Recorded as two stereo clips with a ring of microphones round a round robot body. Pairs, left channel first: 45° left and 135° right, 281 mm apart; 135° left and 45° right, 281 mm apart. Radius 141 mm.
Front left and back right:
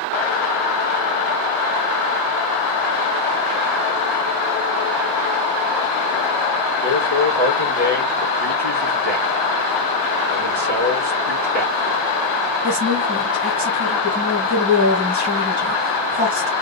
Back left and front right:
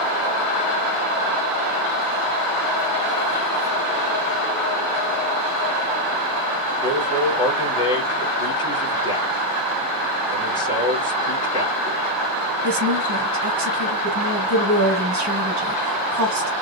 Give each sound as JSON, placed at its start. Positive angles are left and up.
{"t": 6.8, "sound": "a man speaking", "azimuth_deg": -150, "distance_m": 3.0}
{"t": 12.6, "sound": "a woman speaking", "azimuth_deg": -75, "distance_m": 3.0}